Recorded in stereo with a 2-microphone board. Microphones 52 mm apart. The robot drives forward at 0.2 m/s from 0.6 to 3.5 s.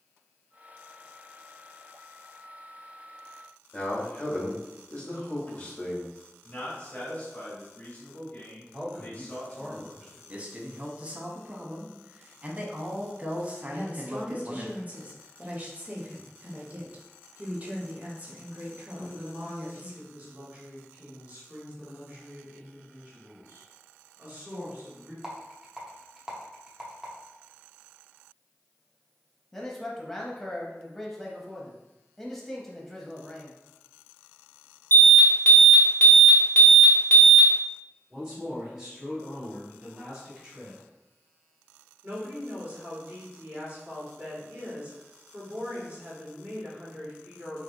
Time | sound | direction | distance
3.7 | a man speaking | 35° left (ahead or behind) | 1.4 m
6.4 | a man speaking | 35° left (ahead or behind) | 1.6 m
8.7 | a man speaking | centre (ahead or behind) | 1.5 m
10.3 | a man speaking | 25° right (ahead or behind) | 0.6 m
13.7 | a woman speaking | 30° right (ahead or behind) | 0.6 m
18.9 | a woman speaking | 30° right (ahead or behind) | 2.0 m
25.2 | a rattle | 15° right (ahead or behind) | 0.7 m
29.5 | a man speaking | 5° left (ahead or behind) | 0.5 m
34.9 | an alarm | 40° left (ahead or behind) | 0.9 m
38.1 | a man speaking | 15° right (ahead or behind) | 1.8 m
42.0 | a woman speaking | 30° right (ahead or behind) | 1.9 m